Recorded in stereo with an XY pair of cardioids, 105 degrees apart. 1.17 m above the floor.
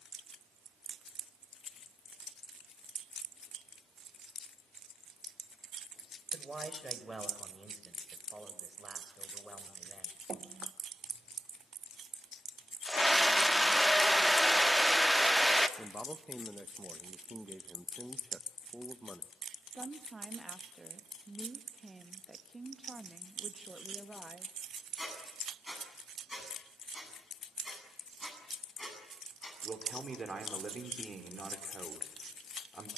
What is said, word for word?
But why should I dwell upon the incidents that followed this last overwhelming event? When Baba came the next morning, the king gave him tin chests full of money. Some time after, news came that King Charming would shortly arrive. Will tell me that I am a living being and not a code. I'm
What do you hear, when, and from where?
6.3 s a man speaking: 20° right, 4 m
10.3 s dripping: 50° right, 1.1 m
12.8 s a scream: 20° left, 1.8 m
15.8 s a man speaking: 5° right, 0.9 m
19.8 s a woman speaking: 25° right, 1.5 m
25.0 s a squeak: 20° left, 8 m
29.6 s a man speaking: 30° right, 4.5 m